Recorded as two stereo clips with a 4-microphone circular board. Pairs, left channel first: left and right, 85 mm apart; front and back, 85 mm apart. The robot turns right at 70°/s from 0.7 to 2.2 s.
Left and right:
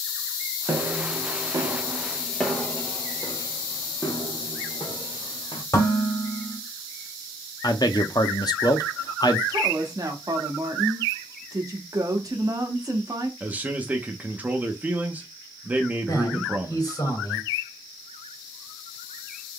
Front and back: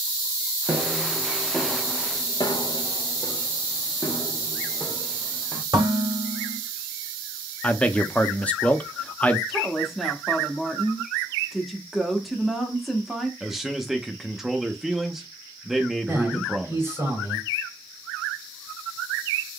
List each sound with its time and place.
0.7 s footsteps: 150° right, 1.3 m; by 5.6 s 60° left, 2 m
5.7 s dishes clattering: 145° left, 2 m
7.6 s a man speaking: 70° left, 0.7 m
9.5 s a woman speaking: 90° right, 1.0 m
13.4 s a man speaking: 100° right, 0.6 m
16.1 s a man speaking: 125° left, 2 m